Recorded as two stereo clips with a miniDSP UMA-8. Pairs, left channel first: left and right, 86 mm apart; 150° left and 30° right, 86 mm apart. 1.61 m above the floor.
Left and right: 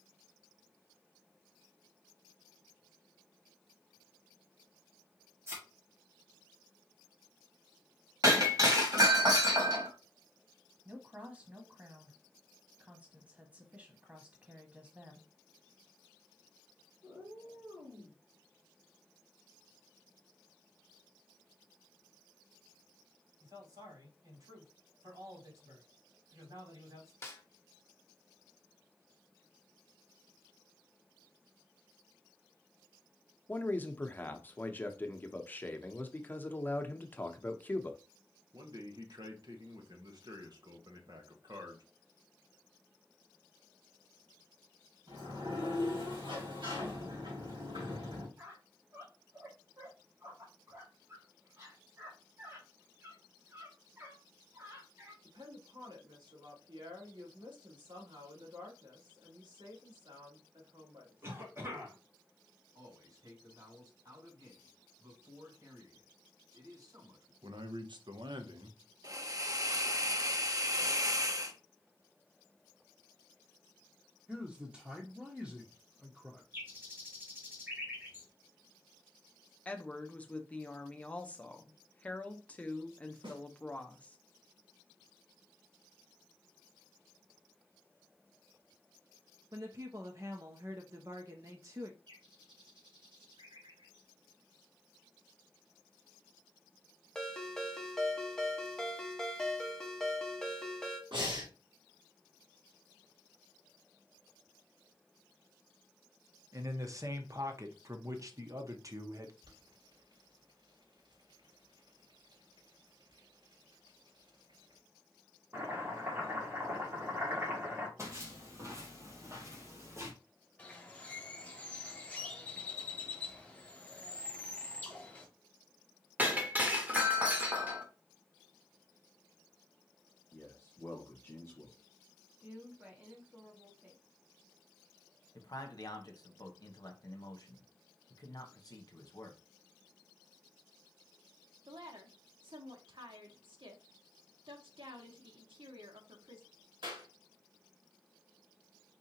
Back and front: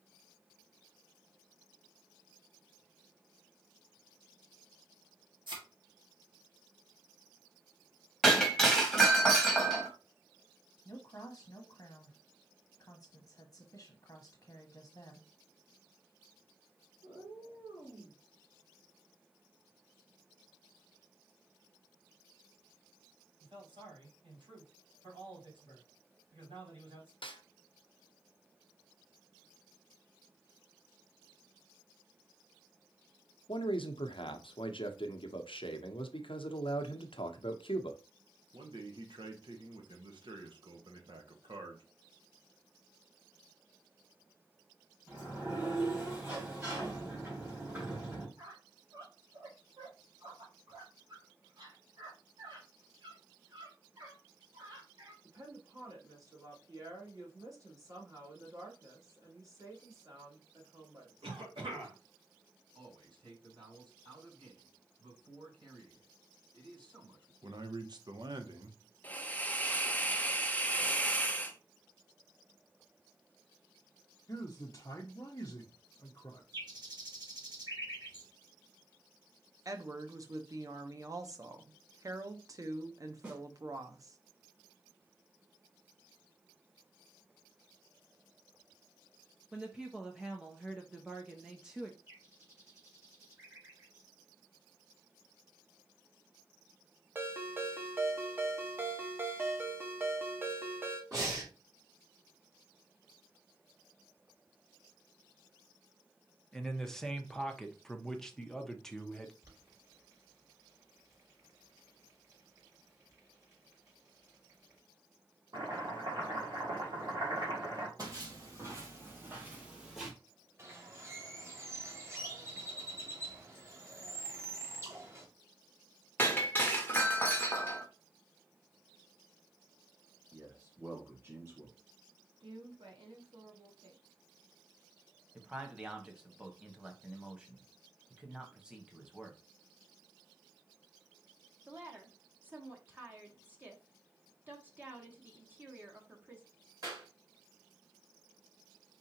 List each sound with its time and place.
5.5 s a thud: 30° right, 1.9 m
8.2 s breaking glass: 120° right, 1.5 m
10.8 s a woman speaking: 160° right, 1.0 m
17.0 s a cat meowing: 50° right, 4 m
23.4 s a man speaking: 45° right, 4 m
27.2 s a snare drum: 150° left, 0.8 m
33.5 s a man speaking: 160° left, 0.7 m
38.5 s a man speaking: 55° right, 1.2 m
45.1 s a sliding door: 90° right, 3 m
48.4 s a squeak: 35° right, 1.7 m
55.2 s a woman speaking: 75° right, 2.5 m
61.2 s a cough: 35° right, 3 m
62.8 s a man speaking: 50° right, 4 m
67.4 s a man speaking: 65° right, 0.8 m
69.0 s a hiss: 140° right, 0.6 m
74.3 s a man speaking: 165° right, 0.8 m
76.5 s a bird: 30° right, 2 m
79.7 s a woman speaking: 15° left, 0.8 m
83.2 s a snare drum: 100° right, 2.5 m
89.5 s a woman speaking: 105° right, 0.6 m
92.1 s a bird: 85° right, 3.5 m
97.2 s a ringtone: 15° left, 1.0 m
101.1 s breathing: 75° right, 3 m
106.5 s a man speaking: 125° right, 0.8 m
109.4 s boiling: 75° right, 3.5 m
115.5 s chopping: 35° right, 1.8 m
118.0 s footsteps: 50° right, 2.5 m; by 120.1 s 110° right, 1.9 m
120.6 s a bird: 20° left, 1.2 m
126.2 s breaking glass: 155° right, 1.0 m
130.3 s a man speaking: 30° left, 2 m
132.4 s a woman speaking: 20° right, 1.7 m
135.3 s a man speaking: 50° left, 1.2 m
141.7 s a woman speaking: 100° right, 1.2 m
146.8 s a clap: 75° right, 2.5 m